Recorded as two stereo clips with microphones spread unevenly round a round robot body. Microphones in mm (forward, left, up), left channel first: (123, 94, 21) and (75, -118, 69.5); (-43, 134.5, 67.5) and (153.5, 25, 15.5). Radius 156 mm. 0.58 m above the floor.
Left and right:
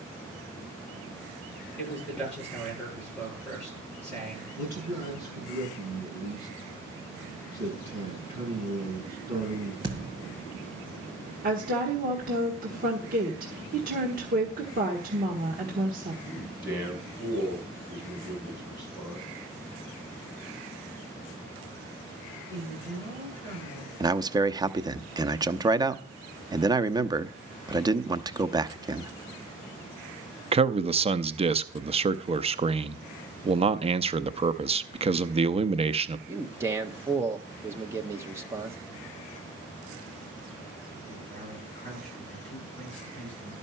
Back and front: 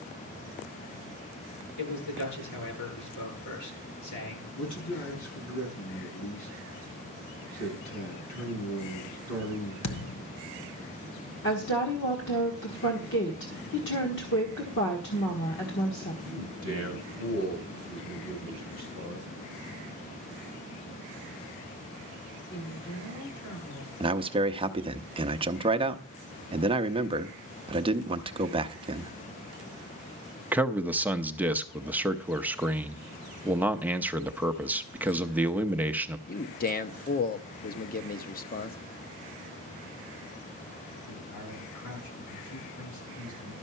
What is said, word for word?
It was the Duchess, however, who spoke first, saying, "Which of your eyes can you open me at least?" said uh, turning Dottie. As Dottie walked out the front gate, he turned to wave goodbye to Mama and Marcel. Damn fool, is November's response. And I was very happy then, and I jumped right out. And then I remembered, but I didn't want to go back again. Cover the sun's disk with a circular screen will not answer the purpose because of the illumination of... You damn fool, was McGivney's response.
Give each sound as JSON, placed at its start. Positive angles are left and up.
{"t": 1.8, "sound": "a man speaking", "azimuth_deg": 165, "distance_m": 9.0}
{"t": 4.5, "sound": "a man speaking", "azimuth_deg": 180, "distance_m": 6.0}
{"t": 9.8, "sound": "a thud", "azimuth_deg": 180, "distance_m": 1.0}
{"t": 11.4, "sound": "a woman speaking", "azimuth_deg": -160, "distance_m": 1.4}
{"t": 16.2, "sound": "a man speaking", "azimuth_deg": 150, "distance_m": 4.0}
{"t": 22.5, "sound": "a woman speaking", "azimuth_deg": 175, "distance_m": 8.5}
{"t": 24.0, "sound": "a man speaking", "azimuth_deg": -20, "distance_m": 0.8}
{"t": 30.5, "sound": "a man speaking", "azimuth_deg": -50, "distance_m": 0.7}
{"t": 36.3, "sound": "a man speaking", "azimuth_deg": 165, "distance_m": 0.9}
{"t": 41.1, "sound": "a man speaking", "azimuth_deg": 165, "distance_m": 8.0}